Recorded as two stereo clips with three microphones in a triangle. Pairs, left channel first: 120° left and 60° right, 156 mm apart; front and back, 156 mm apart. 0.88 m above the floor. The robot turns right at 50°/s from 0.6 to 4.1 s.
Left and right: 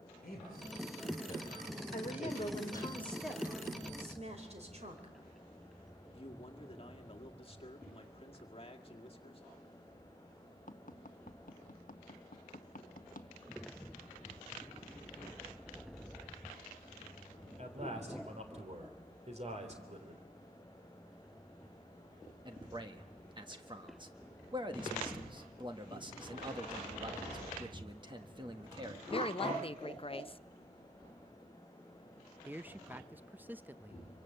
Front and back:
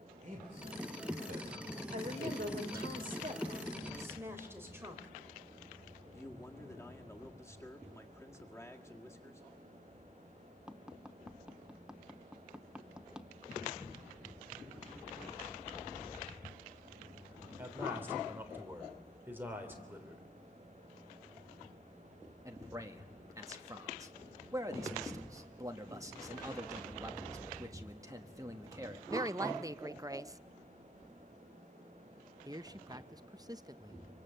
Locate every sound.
0.2 s a man speaking: 145° left, 2.5 m; by 2.9 s 100° right, 2.5 m
1.9 s a woman speaking: 145° left, 3.5 m; by 5.1 s 105° right, 3.5 m
6.1 s a man speaking: 70° left, 1.9 m
10.7 s tapping: 95° left, 0.9 m
17.6 s a man speaking: 105° right, 3.5 m
22.4 s a man speaking: 115° right, 1.5 m
29.1 s a woman speaking: 125° left, 0.5 m
32.5 s a man speaking: 135° right, 0.6 m